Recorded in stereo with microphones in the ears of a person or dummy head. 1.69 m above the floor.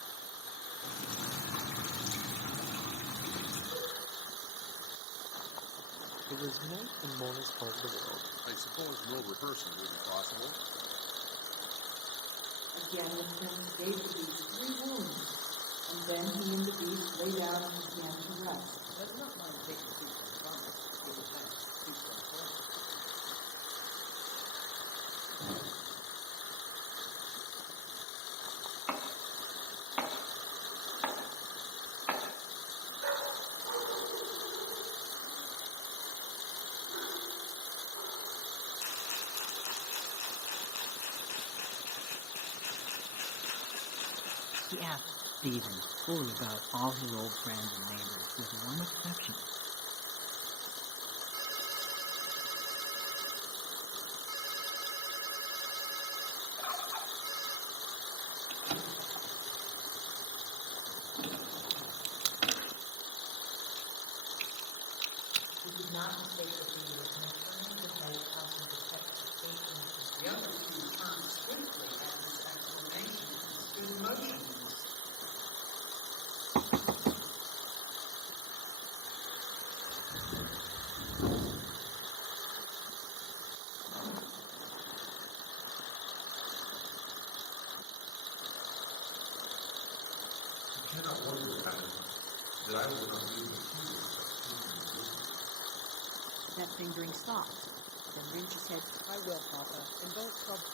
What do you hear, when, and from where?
0.8 s dripping: 80° left, 5.5 m
3.7 s a cowbell: 65° left (ahead or behind), 5.5 m
6.3 s a man speaking: 20° right (ahead or behind), 0.8 m
8.4 s a man speaking: 65° left (ahead or behind), 1.4 m
12.7 s a woman speaking: 30° right (ahead or behind), 5 m
18.9 s a man speaking: 50° left (ahead or behind), 3 m
25.4 s a thud: 30° right (ahead or behind), 5 m
28.9 s chopping: 5° right (ahead or behind), 4.5 m
33.0 s a dog barking: 75° right (ahead or behind), 5.5 m
38.8 s a rattle: 50° left (ahead or behind), 5.5 m
44.7 s a man speaking: 5° right (ahead or behind), 0.6 m
51.3 s a ringtone: 20° right (ahead or behind), 3 m
56.6 s a bird: 20° left (ahead or behind), 3 m
58.5 s a drawer: 55° right (ahead or behind), 2.5 m
61.7 s a crack: 70° right (ahead or behind), 2.5 m
65.6 s a woman speaking: 70° left (ahead or behind), 5.5 m
70.2 s a woman speaking: 80° left, 8.5 m
76.5 s knocking: 45° right (ahead or behind), 0.5 m
79.9 s breathing: 80° left, 9.5 m
83.9 s writing: 45° left (ahead or behind), 8 m
90.8 s a man speaking: 80° left, 8.5 m
96.6 s a woman speaking: 65° right (ahead or behind), 1.0 m
99.1 s a woman speaking: 30° left (ahead or behind), 0.8 m